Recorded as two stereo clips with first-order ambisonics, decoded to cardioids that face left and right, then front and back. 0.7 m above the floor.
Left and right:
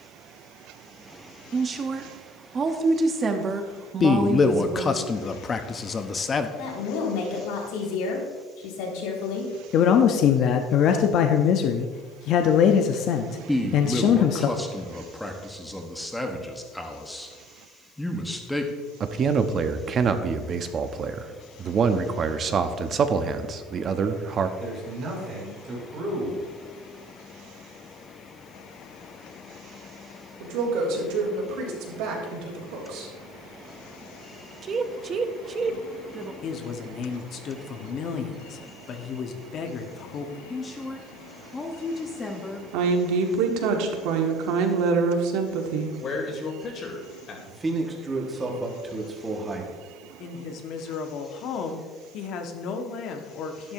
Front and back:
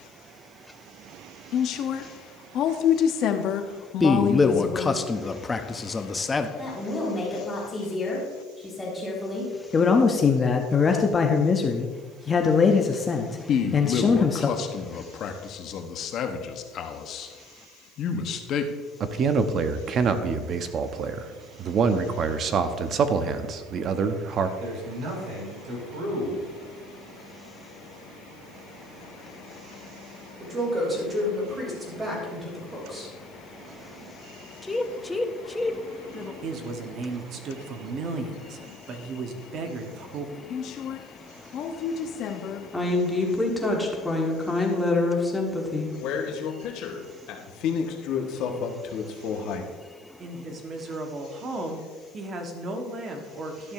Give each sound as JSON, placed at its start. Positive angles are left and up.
{"t": 1.5, "sound": "a woman speaking", "azimuth_deg": -30, "distance_m": 0.9}
{"t": 4.0, "sound": "a man speaking", "azimuth_deg": 60, "distance_m": 0.6}
{"t": 6.6, "sound": "a woman speaking", "azimuth_deg": 85, "distance_m": 4.0}
{"t": 9.7, "sound": "a man speaking", "azimuth_deg": 70, "distance_m": 0.7}
{"t": 13.5, "sound": "a man speaking", "azimuth_deg": 5, "distance_m": 1.0}
{"t": 19.0, "sound": "a man speaking", "azimuth_deg": -140, "distance_m": 0.7}
{"t": 24.6, "sound": "a man speaking", "azimuth_deg": -150, "distance_m": 5.5}
{"t": 30.4, "sound": "a woman speaking", "azimuth_deg": -110, "distance_m": 3.0}
{"t": 34.6, "sound": "a woman speaking", "azimuth_deg": -85, "distance_m": 0.7}
{"t": 36.4, "sound": "a man speaking", "azimuth_deg": 140, "distance_m": 1.1}
{"t": 40.5, "sound": "a woman speaking", "azimuth_deg": 20, "distance_m": 1.0}
{"t": 42.7, "sound": "a woman speaking", "azimuth_deg": -90, "distance_m": 1.5}
{"t": 46.0, "sound": "a man speaking", "azimuth_deg": 35, "distance_m": 2.0}
{"t": 47.5, "sound": "a man speaking", "azimuth_deg": -20, "distance_m": 1.4}
{"t": 50.2, "sound": "a woman speaking", "azimuth_deg": 125, "distance_m": 1.4}